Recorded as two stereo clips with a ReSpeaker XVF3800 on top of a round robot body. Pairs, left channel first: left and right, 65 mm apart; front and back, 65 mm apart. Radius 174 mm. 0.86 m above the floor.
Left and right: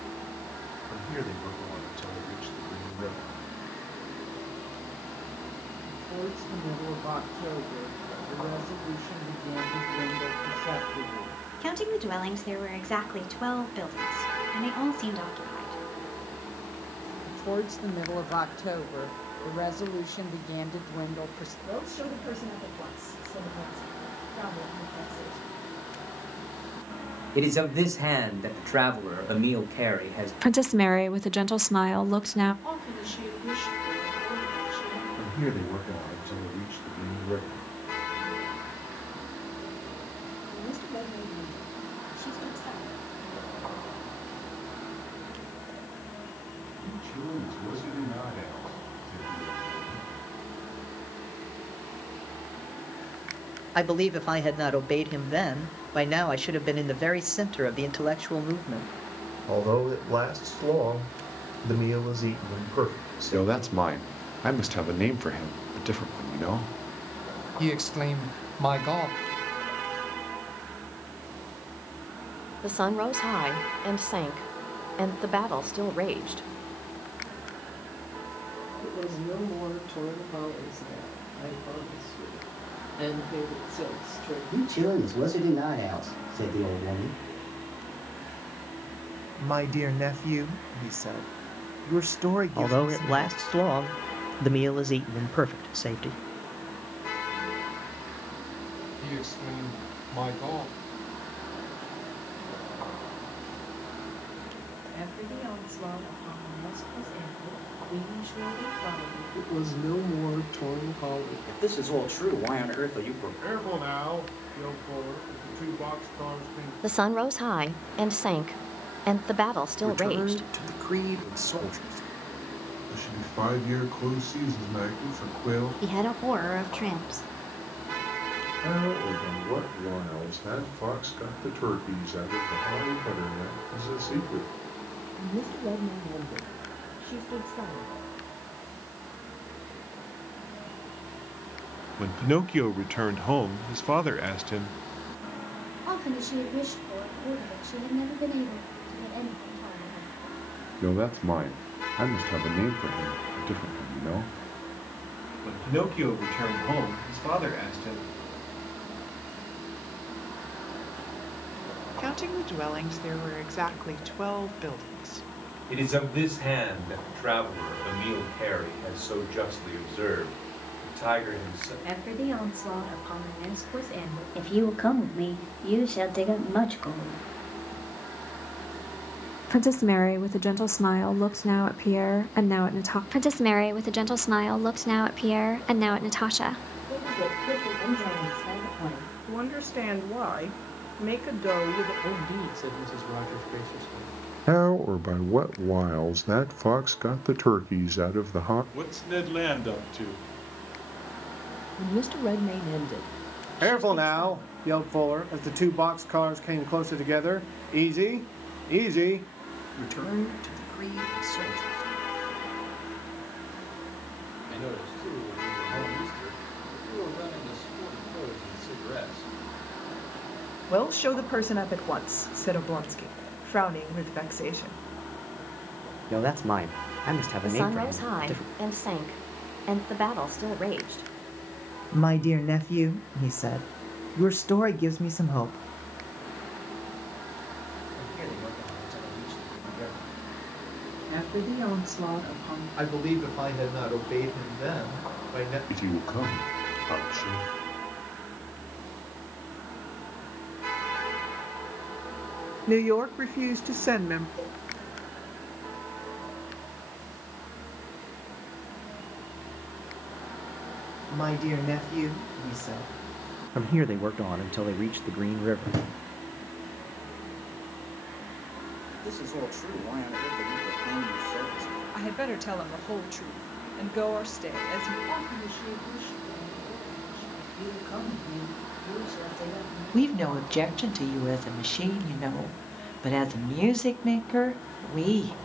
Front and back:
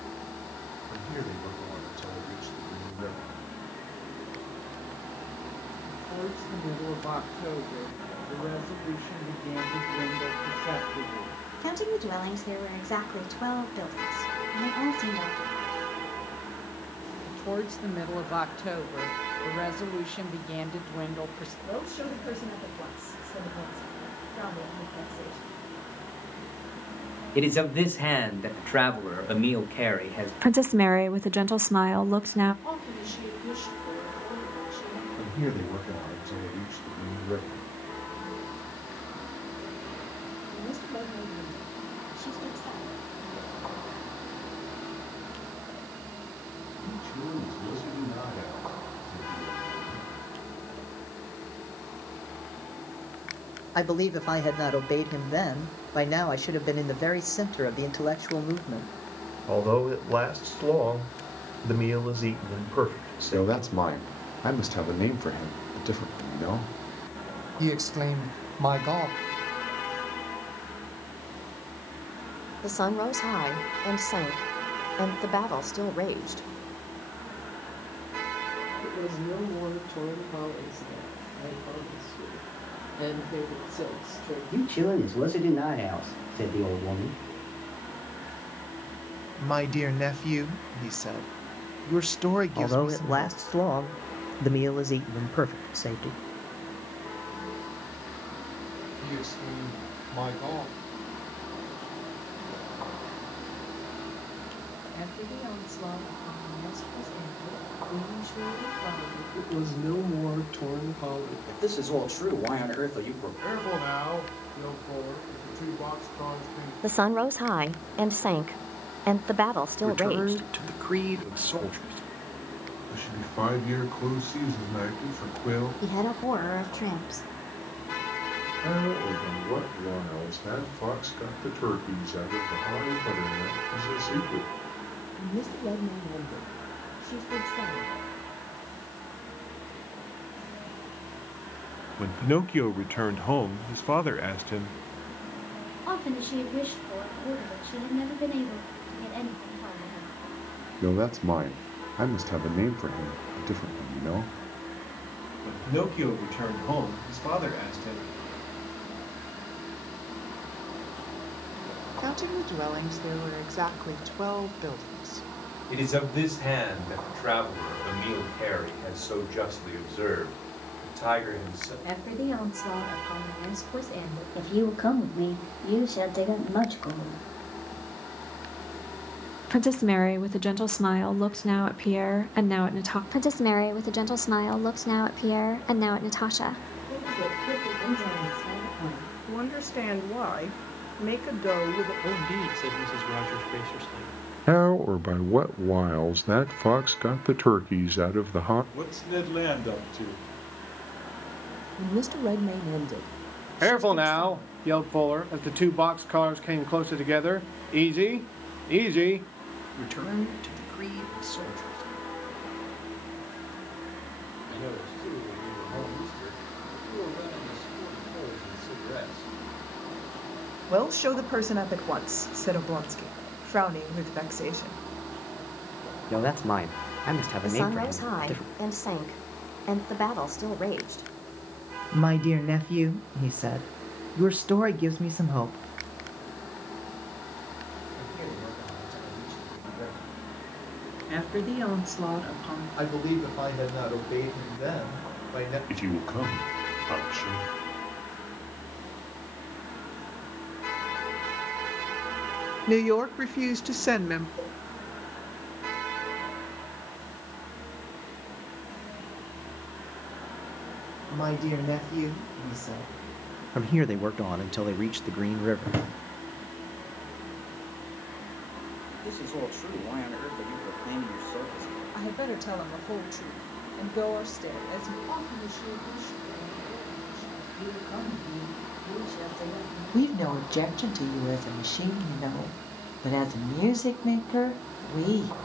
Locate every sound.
0.9 s a man speaking: straight ahead, 3.5 m; by 3.3 s 40° left, 2 m
5.9 s a woman speaking: 50° right, 1.8 m
11.6 s a woman speaking: 15° left, 2.0 m
17.3 s a woman speaking: 80° left, 1.1 m
21.7 s a woman speaking: 45° right, 2.5 m
27.4 s a man speaking: 55° right, 1.3 m
30.4 s a woman speaking: 170° right, 0.6 m
32.6 s a woman speaking: 5° right, 4.5 m
35.2 s a man speaking: 40° left, 2 m
40.5 s a woman speaking: 40° left, 2.5 m
46.8 s a man speaking: 20° right, 5 m
53.8 s a man speaking: 10° right, 1.0 m
59.5 s a man speaking: 100° right, 1.4 m
63.3 s a man speaking: straight ahead, 1.4 m
67.6 s a man speaking: 170° right, 1.3 m
72.6 s a woman speaking: 20° right, 0.8 m
78.8 s a woman speaking: 5° right, 2.5 m
84.5 s a man speaking: 65° right, 2 m
89.4 s a man speaking: 80° right, 0.8 m
92.5 s a man speaking: 15° left, 0.6 m
99.0 s a man speaking: 15° right, 5.5 m
104.9 s a woman speaking: 25° right, 3 m
109.3 s a woman speaking: 65° left, 2 m
111.5 s a man speaking: 35° left, 2.5 m
113.4 s a man speaking: 30° right, 1.5 m
116.8 s a woman speaking: 150° right, 0.5 m
119.8 s a man speaking: 115° right, 1.0 m
122.9 s a man speaking: 50° right, 2.5 m
125.8 s a woman speaking: 10° right, 1.1 m
128.6 s a man speaking: 35° right, 3.5 m
135.2 s a woman speaking: 30° right, 1.2 m
142.0 s a man speaking: 25° right, 0.6 m
145.9 s a woman speaking: 60° right, 2 m
150.8 s a man speaking: 145° right, 0.8 m
155.4 s a man speaking: 20° right, 4.5 m
162.0 s a woman speaking: 170° right, 1.0 m
165.7 s a man speaking: 20° right, 4.5 m
171.8 s a woman speaking: 25° right, 2.5 m
174.3 s a woman speaking: 15° left, 2.0 m
179.5 s a woman speaking: 75° left, 0.6 m
183.1 s a woman speaking: 5° right, 0.5 m
186.9 s a woman speaking: 20° left, 3 m
189.3 s a woman speaking: 40° right, 1.4 m
192.0 s a man speaking: 95° right, 1.2 m
194.5 s a man speaking: 120° right, 0.6 m
198.7 s a man speaking: straight ahead, 2.5 m
201.8 s a woman speaking: 155° left, 0.9 m
203.6 s a man speaking: 120° right, 1.0 m
209.8 s a man speaking: 80° left, 1.6 m
214.5 s a man speaking: 10° right, 4.5 m
220.7 s a woman speaking: 140° left, 1.2 m
226.1 s a man speaking: 50° right, 1.1 m
227.4 s a woman speaking: 35° right, 1.4 m
231.9 s a man speaking: 125° left, 0.7 m
238.0 s a man speaking: 5° right, 4 m
241.1 s a woman speaking: 85° right, 2.5 m
242.8 s a man speaking: 15° right, 3.5 m
245.7 s a man speaking: 90° left, 1.4 m
252.7 s a woman speaking: 90° right, 0.9 m
254.4 s a cowbell: 50° left, 2.5 m
261.1 s a man speaking: 5° left, 2.5 m
263.6 s a man speaking: 95° right, 0.7 m
265.6 s a drawer: 115° right, 1.2 m
268.9 s a man speaking: 50° right, 2 m
271.9 s a woman speaking: 5° left, 1.3 m
275.1 s a woman speaking: 35° left, 2.5 m
277.4 s a woman speaking: 10° right, 5 m
279.9 s a woman speaking: 10° left, 1.6 m